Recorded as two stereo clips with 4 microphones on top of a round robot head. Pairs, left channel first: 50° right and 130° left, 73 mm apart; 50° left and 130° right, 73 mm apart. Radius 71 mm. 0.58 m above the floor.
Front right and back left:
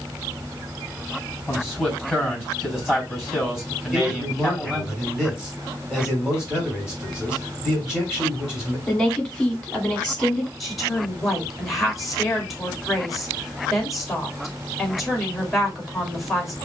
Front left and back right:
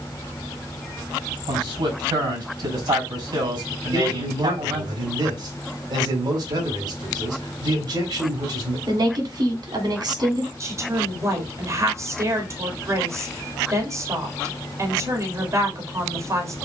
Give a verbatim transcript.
On swift turns to the Cypress Hills, the Canadian capital. In this, as in most other instances, the objection which is the naked feet of an extended. She turned white and half stared toward Grace, then stopped, and turning her back upon the five.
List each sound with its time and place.
1.5 s a man speaking: 150° right, 3.5 m
3.9 s a man speaking: 155° right, 3.5 m
8.9 s a woman speaking: 135° right, 2.5 m
10.6 s a woman speaking: 145° right, 1.6 m